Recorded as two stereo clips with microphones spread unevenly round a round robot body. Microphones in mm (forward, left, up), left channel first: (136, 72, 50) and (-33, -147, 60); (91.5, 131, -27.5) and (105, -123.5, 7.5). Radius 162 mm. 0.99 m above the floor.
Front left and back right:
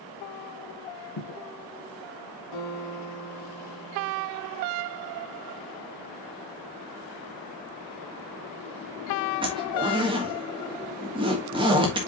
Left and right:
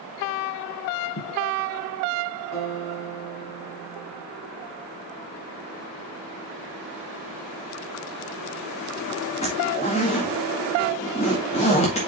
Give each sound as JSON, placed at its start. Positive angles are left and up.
{"t": 1.2, "sound": "footsteps", "azimuth_deg": 55, "distance_m": 3.5}
{"t": 2.5, "sound": "a guitar", "azimuth_deg": 80, "distance_m": 3.0}
{"t": 9.4, "sound": "a zipper", "azimuth_deg": 160, "distance_m": 1.7}